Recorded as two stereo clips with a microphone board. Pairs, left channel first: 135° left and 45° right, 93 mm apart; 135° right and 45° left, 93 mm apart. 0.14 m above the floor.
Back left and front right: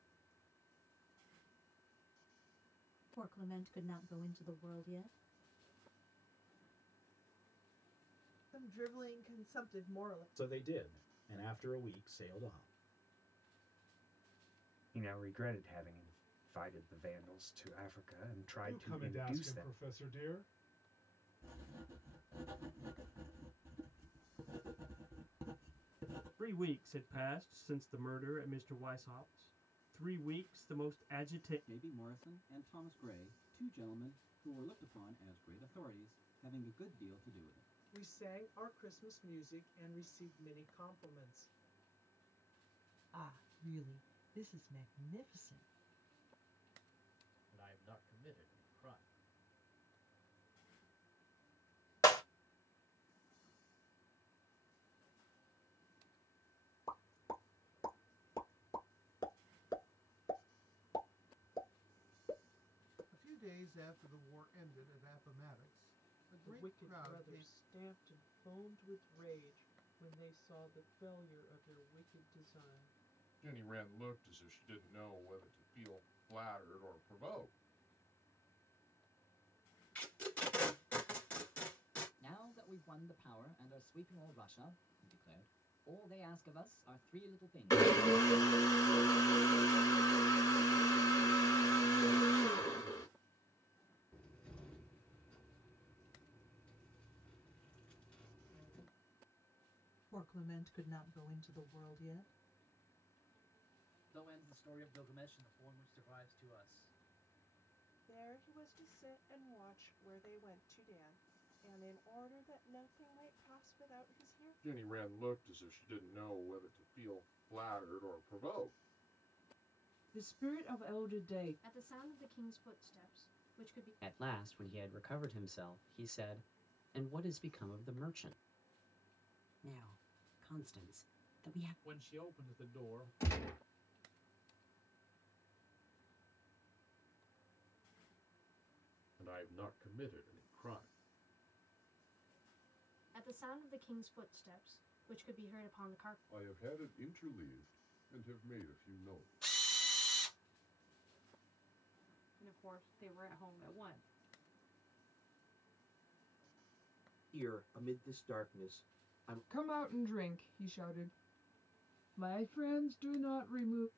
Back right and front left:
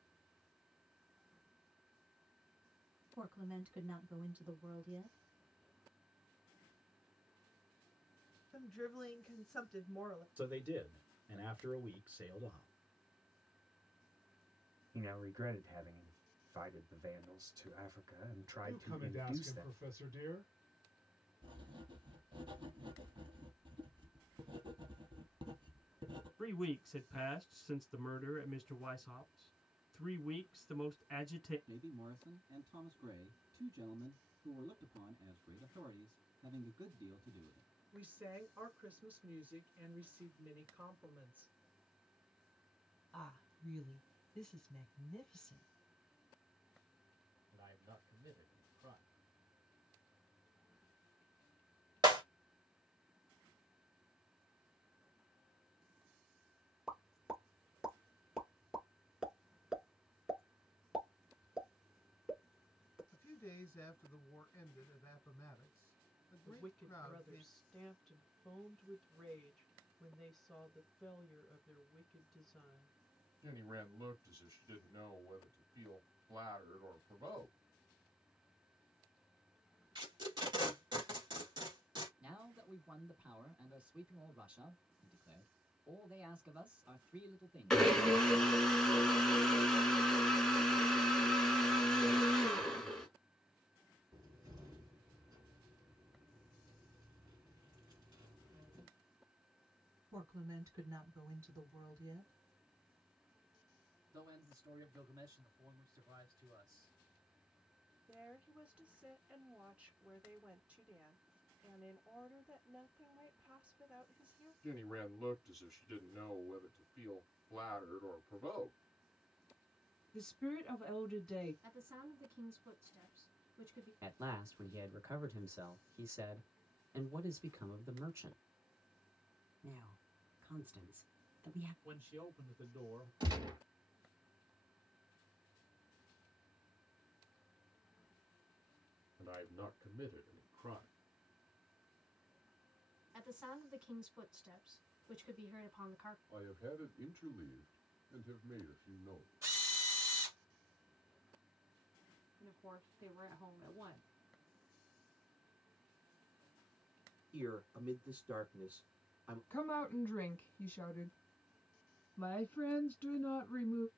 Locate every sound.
3.2 s a woman speaking: 105° left, 1.2 m
8.5 s a woman speaking: 145° left, 1.6 m
10.4 s a man speaking: 110° left, 1.5 m
14.9 s a man speaking: 35° left, 1.4 m
18.6 s a man speaking: 85° left, 2.5 m
21.4 s writing: 15° left, 1.2 m
26.4 s a man speaking: 45° right, 1.2 m
31.7 s a man speaking: 85° left, 2.5 m
37.9 s a woman speaking: 105° left, 1.6 m
43.1 s a woman speaking: 60° right, 1.2 m
47.5 s a man speaking: 30° left, 2 m
52.0 s breaking glass: 85° left, 1.7 m
56.9 s a pop: 125° left, 1.2 m
63.1 s a man speaking: 95° right, 1.1 m
66.5 s a woman speaking: 140° left, 1.5 m
73.4 s a man speaking: 50° left, 2 m
80.0 s tape being pulled: 65° left, 1.7 m
82.2 s a man speaking: 95° left, 1.2 m
87.7 s a blender: 145° left, 1.1 m
94.1 s a cupboard door: 65° left, 1.6 m
100.1 s a woman speaking: 90° left, 2.5 m
104.1 s a man speaking: 70° left, 2 m
108.1 s a woman speaking: 115° left, 1.5 m
114.6 s a man speaking: 135° left, 1.7 m
120.1 s a woman speaking: 155° left, 1.4 m
121.6 s a woman speaking: 70° left, 1.6 m
124.0 s a man speaking: 60° left, 1.3 m
129.6 s a woman speaking: 30° left, 1.0 m
131.8 s a man speaking: 40° left, 1.8 m
133.2 s a gunshot: 80° left, 1.9 m
139.2 s a man speaking: 20° left, 1.7 m
143.1 s a woman speaking: 20° right, 1.6 m
146.3 s a man speaking: 95° left, 2 m
149.4 s a drill: 55° left, 1.3 m
152.4 s a woman speaking: 85° left, 1.7 m
157.3 s a man speaking: 95° left, 1.4 m
159.5 s a woman speaking: 170° right, 1.1 m
162.2 s a woman speaking: 175° right, 1.2 m